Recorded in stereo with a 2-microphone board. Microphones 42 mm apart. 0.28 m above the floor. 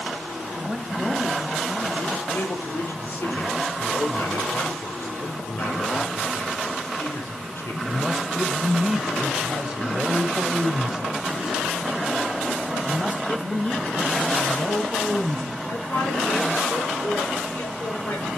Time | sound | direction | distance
0.6 | a woman speaking | 20° right (ahead or behind) | 2.0 m
2.3 | a man speaking | 80° left | 7.5 m
7.8 | a man speaking | 15° right (ahead or behind) | 1.3 m
12.8 | a man speaking | 35° left (ahead or behind) | 1.2 m
15.7 | a woman speaking | 75° left (ahead or behind) | 6 m